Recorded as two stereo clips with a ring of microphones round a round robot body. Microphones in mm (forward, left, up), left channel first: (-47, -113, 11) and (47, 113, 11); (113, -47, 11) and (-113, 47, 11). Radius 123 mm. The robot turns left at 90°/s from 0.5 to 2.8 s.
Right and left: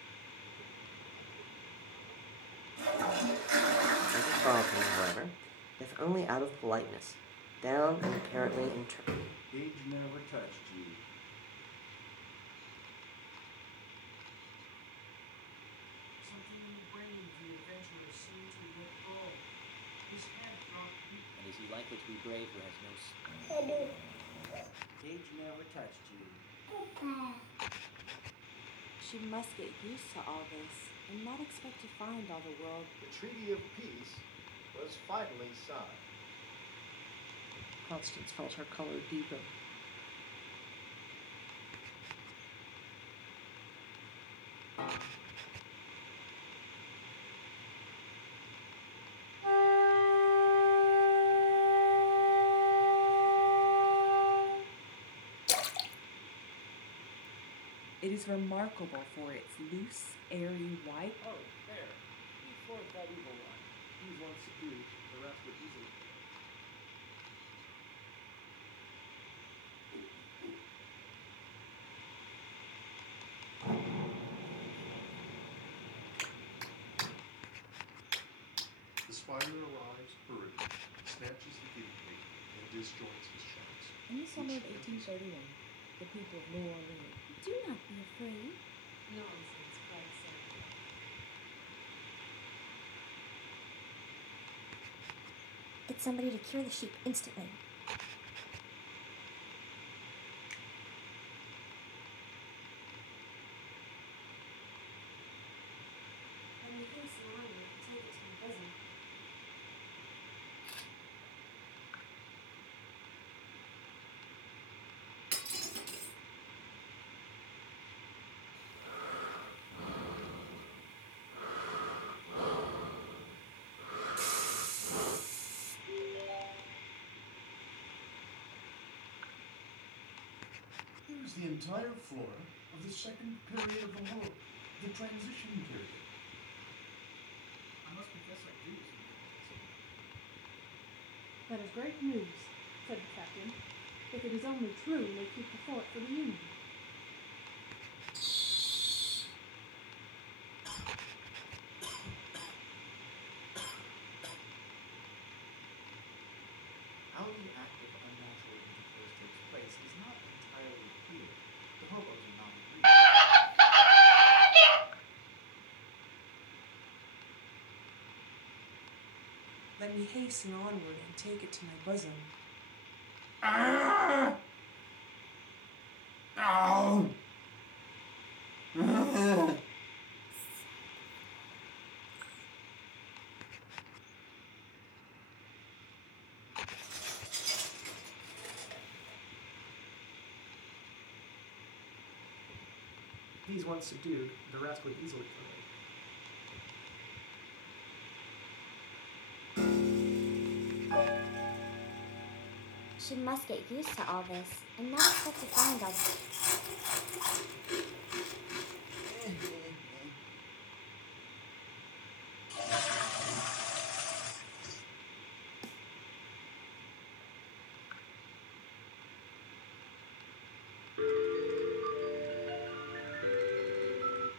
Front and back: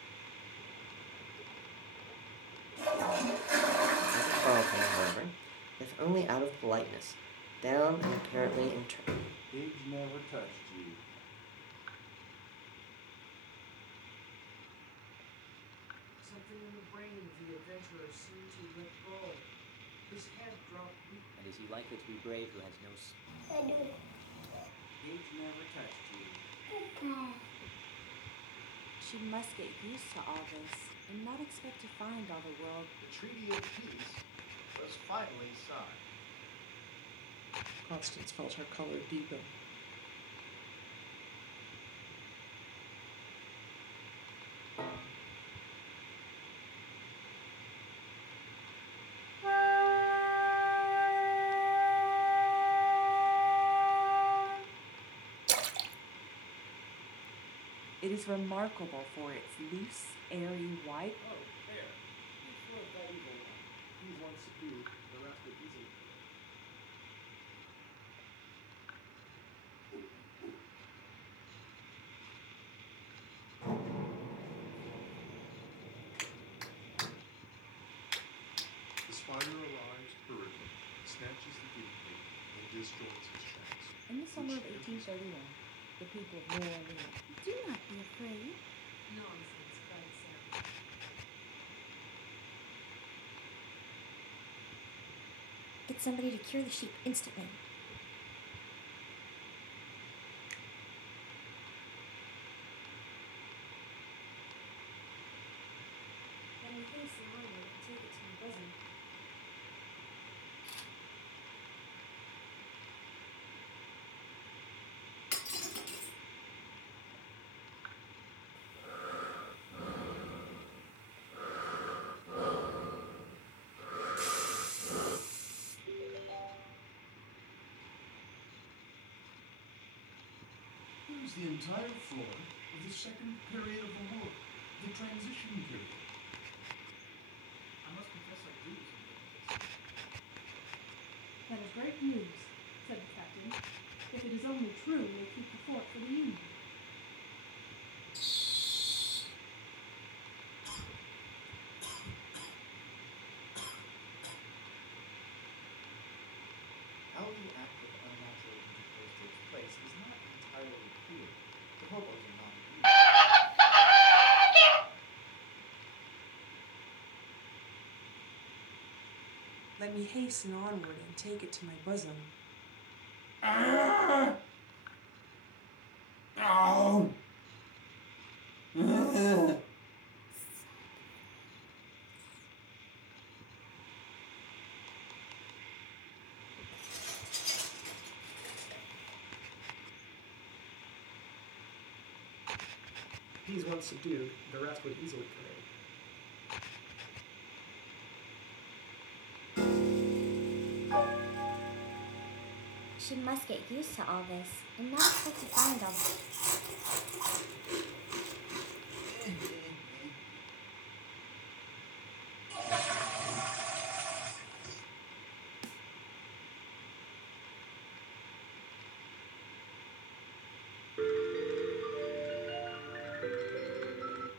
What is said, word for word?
Carlton, however, if only out of politeness, down and apparently in turn. He's never touched you. Something in the brain of the adventurer seemed to let go. His head dropped. And is he likely to be brave who has no... I do. Gage never touched you. Papa. She must get used to all this and not expect to find all the world. The Treaty of Peace was finally signed. Constance felt her color deepen. It is remarkable for its loose, airy white. Oh, there. You fought that evil one. He once subdued, the rest were easy. The spider arrives hurriedly, snatches the guinea pig, and disjoints its shanks. In the summer of eighteen thirty-one, the people of New Orleans. Do not be afraid. Nonsense, cried Sam. Get somebody to cure the sheep instantly. And the case in mind, take it to the buzzing. The entire flora of the second period of the world, the transition period. I must confess I do something. That is great news, said the captain. If it is only true, they keep the fort for the Union. How the act of unnatural intercourse takes place is not entirely clear. The hobos are not agreed. Let me hasten onward and take it to my bosom. Ah! Oh! Ah! These once subdued, the rest would easily come in. She must get used to all this and not expect to find all this.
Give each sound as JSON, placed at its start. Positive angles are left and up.
{"t": 2.8, "sound": "a toilet flushing", "azimuth_deg": 80, "distance_m": 2.0}
{"t": 4.1, "sound": "a man speaking", "azimuth_deg": 140, "distance_m": 0.8}
{"t": 8.0, "sound": "footsteps", "azimuth_deg": -15, "distance_m": 1.1}
{"t": 9.5, "sound": "a man speaking", "azimuth_deg": -90, "distance_m": 1.4}
{"t": 16.2, "sound": "a woman speaking", "azimuth_deg": 70, "distance_m": 4.0}
{"t": 21.4, "sound": "a man speaking", "azimuth_deg": 105, "distance_m": 0.6}
{"t": 23.3, "sound": "a child speaking", "azimuth_deg": -15, "distance_m": 1.6}
{"t": 25.0, "sound": "a man speaking", "azimuth_deg": -60, "distance_m": 1.5}
{"t": 26.7, "sound": "a child speaking", "azimuth_deg": 40, "distance_m": 3.5}
{"t": 29.0, "sound": "a woman speaking", "azimuth_deg": -170, "distance_m": 0.7}
{"t": 33.0, "sound": "a man speaking", "azimuth_deg": -10, "distance_m": 1.5}
{"t": 37.8, "sound": "a woman speaking", "azimuth_deg": 145, "distance_m": 0.6}
{"t": 44.8, "sound": "a piano", "azimuth_deg": -100, "distance_m": 1.0}
{"t": 49.4, "sound": "a flute", "azimuth_deg": 65, "distance_m": 1.6}
{"t": 55.5, "sound": "a splash", "azimuth_deg": -160, "distance_m": 0.6}
{"t": 58.0, "sound": "a woman speaking", "azimuth_deg": -115, "distance_m": 0.7}
{"t": 61.2, "sound": "a man speaking", "azimuth_deg": -45, "distance_m": 1.2}
{"t": 64.0, "sound": "a man speaking", "azimuth_deg": -40, "distance_m": 1.3}
{"t": 69.9, "sound": "a whoosh", "azimuth_deg": 35, "distance_m": 4.5}
{"t": 73.6, "sound": "a door slam", "azimuth_deg": 55, "distance_m": 2.5}
{"t": 76.2, "sound": "a clap", "azimuth_deg": 70, "distance_m": 3.5}
{"t": 79.1, "sound": "a man speaking", "azimuth_deg": 25, "distance_m": 1.5}
{"t": 84.1, "sound": "a woman speaking", "azimuth_deg": 85, "distance_m": 0.6}
{"t": 87.3, "sound": "a woman speaking", "azimuth_deg": -95, "distance_m": 0.6}
{"t": 89.1, "sound": "a woman speaking", "azimuth_deg": -60, "distance_m": 2.0}
{"t": 95.9, "sound": "a woman speaking", "azimuth_deg": 0, "distance_m": 0.7}
{"t": 100.5, "sound": "a finger snap", "azimuth_deg": 150, "distance_m": 0.8}
{"t": 106.6, "sound": "a woman speaking", "azimuth_deg": 55, "distance_m": 2.0}
{"t": 110.6, "sound": "a camera shutter", "azimuth_deg": -30, "distance_m": 1.8}
{"t": 115.3, "sound": "breaking glass", "azimuth_deg": 10, "distance_m": 3.0}
{"t": 118.5, "sound": "breathing", "azimuth_deg": 60, "distance_m": 3.5}
{"t": 124.2, "sound": "a hiss", "azimuth_deg": 70, "distance_m": 0.8}
{"t": 125.9, "sound": "a ringtone", "azimuth_deg": 35, "distance_m": 4.0}
{"t": 131.1, "sound": "a man speaking", "azimuth_deg": 5, "distance_m": 3.5}
{"t": 137.8, "sound": "a man speaking", "azimuth_deg": 25, "distance_m": 4.0}
{"t": 141.5, "sound": "a woman speaking", "azimuth_deg": -10, "distance_m": 0.9}
{"t": 148.1, "sound": "a bird", "azimuth_deg": 25, "distance_m": 2.5}
{"t": 150.7, "sound": "a cough", "azimuth_deg": -25, "distance_m": 2.0}
{"t": 157.1, "sound": "a man speaking", "azimuth_deg": 35, "distance_m": 1.9}
{"t": 162.8, "sound": "a scream", "azimuth_deg": 50, "distance_m": 3.5}
{"t": 169.8, "sound": "a woman speaking", "azimuth_deg": 115, "distance_m": 1.0}
{"t": 173.4, "sound": "a shout", "azimuth_deg": -15, "distance_m": 0.8}
{"t": 180.3, "sound": "whispering", "azimuth_deg": 30, "distance_m": 0.6}
{"t": 186.7, "sound": "dishes clattering", "azimuth_deg": 45, "distance_m": 3.5}
{"t": 188.2, "sound": "cutlery clinking", "azimuth_deg": 30, "distance_m": 4.0}
{"t": 193.5, "sound": "a man speaking", "azimuth_deg": 100, "distance_m": 1.4}
{"t": 199.6, "sound": "a piano", "azimuth_deg": 20, "distance_m": 2.5}
{"t": 203.0, "sound": "a woman speaking", "azimuth_deg": -175, "distance_m": 0.9}
{"t": 205.0, "sound": "chewing", "azimuth_deg": -125, "distance_m": 1.9}
{"t": 209.1, "sound": "laughter", "azimuth_deg": 125, "distance_m": 1.1}
{"t": 212.5, "sound": "a toilet flushing", "azimuth_deg": -120, "distance_m": 0.7}
{"t": 215.6, "sound": "a snare drum", "azimuth_deg": 145, "distance_m": 0.6}
{"t": 221.0, "sound": "a piano", "azimuth_deg": 70, "distance_m": 1.4}